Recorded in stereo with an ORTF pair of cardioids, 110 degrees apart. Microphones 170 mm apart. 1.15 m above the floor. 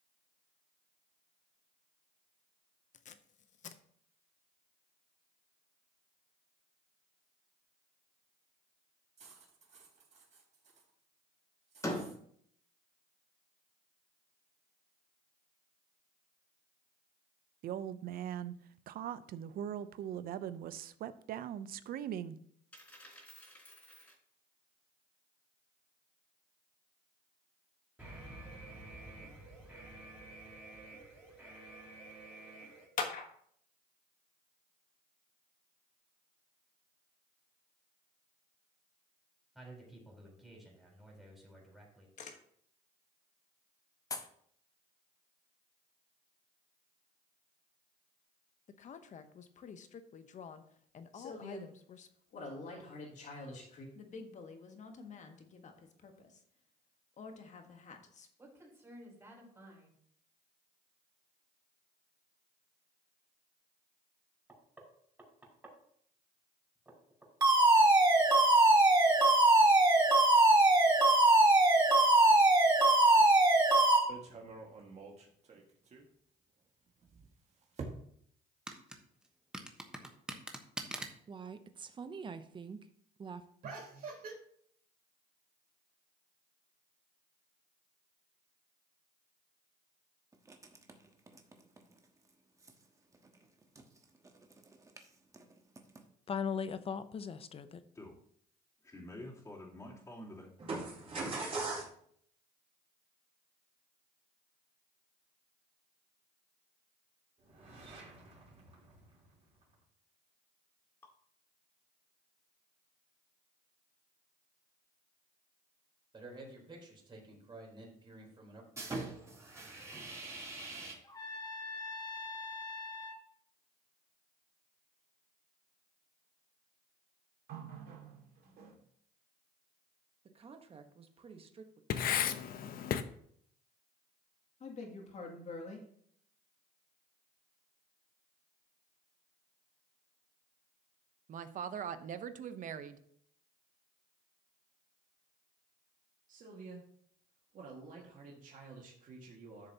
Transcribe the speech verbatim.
The old man, caught in the whirlpool of Evan, was swept down, screaming. Neither the people who engage in them, nor those who are directly The contract was pretty strictly drawn, and all Sylvia, items were... Sp- what a light-hearted, childish creep. The big bully was not a man to give up his purpose, or to have the hat... Sp- what concern is that of mine? Hammer on mulch, take two. Why, it's funny, I think. Laughed. Finally, a thought possessed her that... Still, she may have thought it might fall into that... Better have your pictures taken, cried Ned, peering from an upper... The contract was pretty strictly... I beg your pardon, Burley. My father ought never to have married. Sylvia, what a light-hearted, childish creature you are.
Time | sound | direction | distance
2.9 | tape being pulled | 50° left | 0.7 m
9.2 | cutlery clinking | 45° right | 4 m
11.8 | a door slam | 20° left | 3 m
17.6 | a woman speaking | 65° right | 0.7 m
22.7 | a dropped coin | 10° left | 3.5 m
28.0 | an alarm | 10° right | 4 m
33.0 | a clap | 55° left | 1.3 m
39.5 | a man speaking | straight ahead | 4 m
42.2 | a camera shutter | 50° left | 1.3 m
44.1 | a pop | 20° left | 1.0 m
48.7 | a woman speaking | 45° left | 1.0 m
51.1 | a man speaking | 55° left | 3 m
54.0 | a woman speaking | 45° left | 1.6 m
58.4 | a woman speaking | 15° right | 5 m
64.5 | knocking | 10° right | 4.5 m
67.4 | a fire alarm | 25° right | 5 m
74.1 | hammering | 40° right | 1.9 m
78.7 | tapping | 5° right | 1.1 m
81.3 | a woman speaking | 30° right | 0.7 m
83.6 | laughter | 65° right | 4 m
90.3 | writing | 20° right | 1.2 m
96.3 | a woman speaking | 35° left | 0.6 m
98.0 | a man speaking | 15° left | 3 m
100.6 | crushing | 35° right | 4 m
107.4 | a whoosh | 35° right | 3.5 m
111.0 | dripping | 10° left | 1.9 m
116.1 | a man speaking | 30° right | 4 m
118.8 | sawing | 20° right | 3 m
121.0 | a trumpet | 20° left | 2.5 m
127.5 | a running tap | 65° right | 2 m
130.2 | a woman speaking | 35° right | 1.2 m
131.9 | writing | 60° left | 0.7 m
134.6 | a man speaking | 45° left | 2.5 m
141.3 | a woman speaking | 50° right | 0.9 m
146.3 | a man speaking | 50° right | 1.9 m